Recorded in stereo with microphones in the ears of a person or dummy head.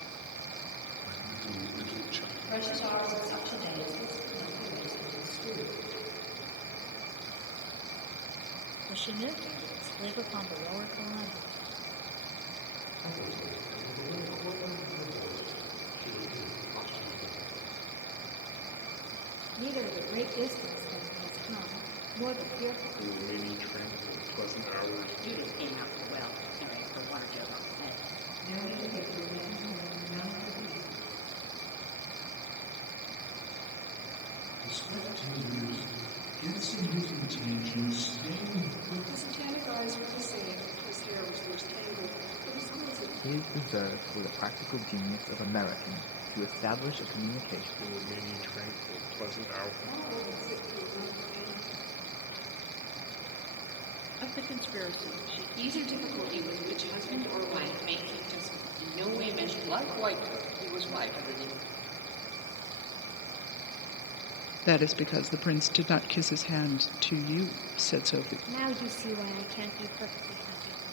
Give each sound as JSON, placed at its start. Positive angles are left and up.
{"t": 1.0, "sound": "a man speaking", "side_deg": -65, "distance_m": 5.0}
{"t": 2.4, "sound": "a woman speaking", "side_deg": 45, "distance_m": 7.0}
{"t": 8.9, "sound": "a woman speaking", "side_deg": -35, "distance_m": 1.5}
{"t": 13.0, "sound": "a man speaking", "side_deg": 70, "distance_m": 4.0}
{"t": 19.6, "sound": "a woman speaking", "side_deg": -30, "distance_m": 2.5}
{"t": 23.0, "sound": "a man speaking", "side_deg": 65, "distance_m": 2.5}
{"t": 25.2, "sound": "a woman speaking", "side_deg": 70, "distance_m": 3.5}
{"t": 28.4, "sound": "a woman speaking", "side_deg": 45, "distance_m": 9.0}
{"t": 34.6, "sound": "a man speaking", "side_deg": 55, "distance_m": 8.5}
{"t": 39.1, "sound": "a woman speaking", "side_deg": -35, "distance_m": 4.5}
{"t": 43.2, "sound": "a man speaking", "side_deg": 40, "distance_m": 0.7}
{"t": 47.8, "sound": "a man speaking", "side_deg": 5, "distance_m": 1.9}
{"t": 49.8, "sound": "a woman speaking", "side_deg": 45, "distance_m": 3.5}
{"t": 54.2, "sound": "a woman speaking", "side_deg": 5, "distance_m": 2.0}
{"t": 55.6, "sound": "a woman speaking", "side_deg": -60, "distance_m": 3.5}
{"t": 59.7, "sound": "a man speaking", "side_deg": -25, "distance_m": 3.0}
{"t": 64.7, "sound": "a woman speaking", "side_deg": 60, "distance_m": 0.6}
{"t": 68.5, "sound": "a woman speaking", "side_deg": -40, "distance_m": 1.4}